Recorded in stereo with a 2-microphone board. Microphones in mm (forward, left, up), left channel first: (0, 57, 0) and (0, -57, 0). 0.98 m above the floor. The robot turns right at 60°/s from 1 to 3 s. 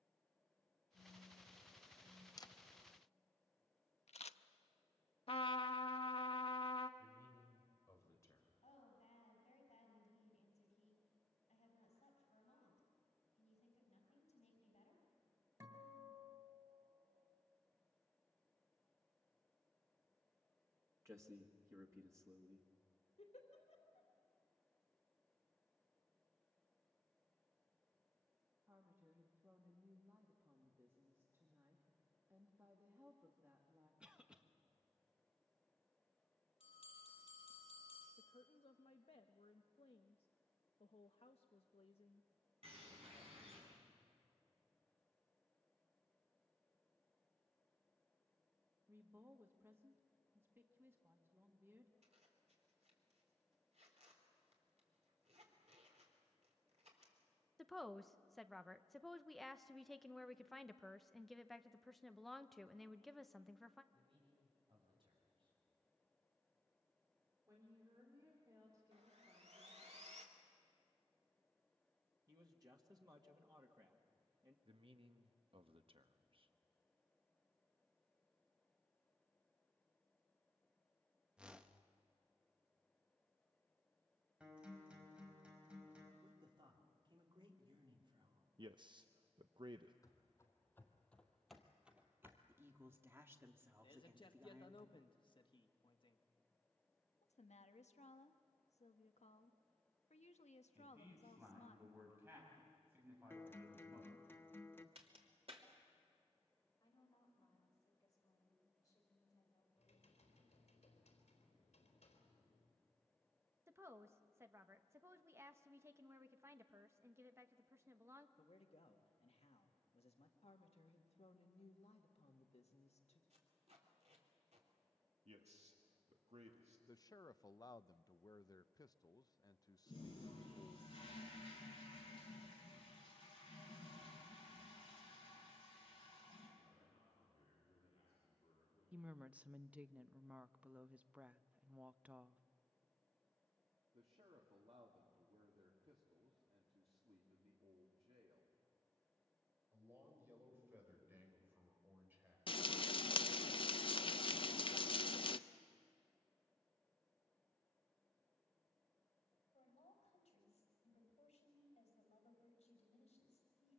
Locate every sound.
0.9 s a phone buzzing: 130° left, 4.5 m; by 2.3 s 150° right, 4.5 m
2.4 s a camera shutter: 30° left (ahead or behind), 0.6 m; by 4.4 s 70° left (ahead or behind), 0.6 m
5.3 s a trumpet: 60° left (ahead or behind), 1.2 m
7.0 s a man speaking: 25° left (ahead or behind), 4 m
8.6 s a woman speaking: 80° left, 4.5 m
15.6 s a guitar: 30° right (ahead or behind), 3 m
21.1 s a man speaking: 25° right (ahead or behind), 1.6 m
23.2 s a giggle: 75° left (ahead or behind), 3.5 m
28.7 s a woman speaking: 20° right (ahead or behind), 1.9 m
34.0 s a cough: 10° right (ahead or behind), 1.4 m
36.6 s a bell: 55° left (ahead or behind), 6.5 m
38.2 s a woman speaking: 60° left (ahead or behind), 0.8 m
42.6 s a bird: 60° right (ahead or behind), 8 m
48.9 s a woman speaking: 20° right (ahead or behind), 1.4 m
52.0 s a zipper: 75° right (ahead or behind), 3.5 m
57.6 s a woman speaking: centre (ahead or behind), 0.7 m
63.9 s a man speaking: 45° right (ahead or behind), 7.5 m
67.5 s a woman speaking: 30° right (ahead or behind), 3.5 m
68.9 s sawing: 75° right (ahead or behind), 2.5 m
72.3 s a man speaking: 35° right (ahead or behind), 1.8 m
74.7 s a man speaking: 50° right (ahead or behind), 1.2 m
81.4 s a whoosh: 10° right (ahead or behind), 0.9 m
84.4 s a guitar: 10° right (ahead or behind), 4.5 m
86.2 s a man speaking: 45° right (ahead or behind), 3 m
88.6 s a man speaking: 45° right (ahead or behind), 0.6 m
90.0 s running footsteps: 30° left (ahead or behind), 2.5 m; by 92.4 s 25° right (ahead or behind), 1.8 m
92.5 s a woman speaking: 20° right (ahead or behind), 1.7 m
93.8 s a man speaking: 45° left (ahead or behind), 1.4 m
97.2 s a woman speaking: 80° left, 1.1 m
100.8 s a man speaking: 20° right (ahead or behind), 6 m
103.3 s a guitar: 20° left (ahead or behind), 1.3 m
105.0 s a crack: 55° right (ahead or behind), 2.5 m
106.8 s a woman speaking: 35° left (ahead or behind), 5.5 m
109.8 s typing on a keyboard: 80° left, 3.5 m
113.7 s a woman speaking: 25° right (ahead or behind), 1.2 m
118.4 s a man speaking: 65° left (ahead or behind), 1.8 m
120.4 s a woman speaking: 65° left (ahead or behind), 1.9 m
123.3 s tape being pulled: 75° right (ahead or behind), 3 m
125.2 s a man speaking: 70° right (ahead or behind), 1.9 m
126.9 s a man speaking: 35° left (ahead or behind), 0.5 m
129.9 s a toilet flushing: 45° left (ahead or behind), 6.5 m
136.6 s a man speaking: 55° left (ahead or behind), 9 m
138.9 s a woman speaking: 10° right (ahead or behind), 0.5 m
143.9 s a man speaking: 60° right (ahead or behind), 2 m
149.7 s a man speaking: 20° right (ahead or behind), 5 m
152.5 s frying: 50° left (ahead or behind), 0.6 m
159.5 s a woman speaking: 70° left (ahead or behind), 6 m